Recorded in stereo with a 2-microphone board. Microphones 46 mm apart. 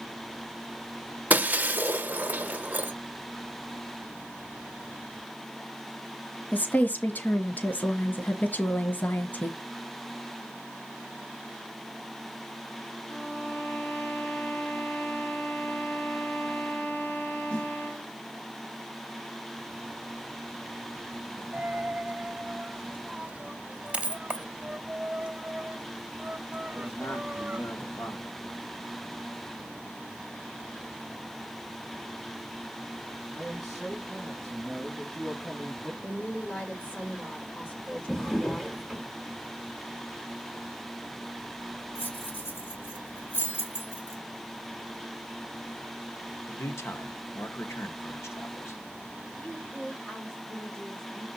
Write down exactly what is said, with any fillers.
His face returned to its lines of habitual anxiety. So glad to know that you are coming with the newly lighted sun god has portrait of life. Due time, Mark returned from his travels.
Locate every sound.
1.3 s breaking glass: 40° right (ahead or behind), 0.7 m
6.5 s a woman speaking: 40° left (ahead or behind), 0.9 m
13.1 s a violin: 50° left (ahead or behind), 2 m
17.5 s a snare drum: 25° left (ahead or behind), 2.5 m
21.5 s a dropped coin: 25° right (ahead or behind), 0.8 m
26.7 s a man speaking: 70° left (ahead or behind), 1.7 m
33.4 s a man speaking: 15° left (ahead or behind), 3.5 m
36.0 s a woman speaking: 30° left (ahead or behind), 4 m
38.1 s a drawer: 10° left (ahead or behind), 1.2 m
42.0 s keys jangling: 55° left (ahead or behind), 2 m
46.5 s a man speaking: 75° left (ahead or behind), 1.1 m
49.4 s a woman speaking: 25° left (ahead or behind), 4 m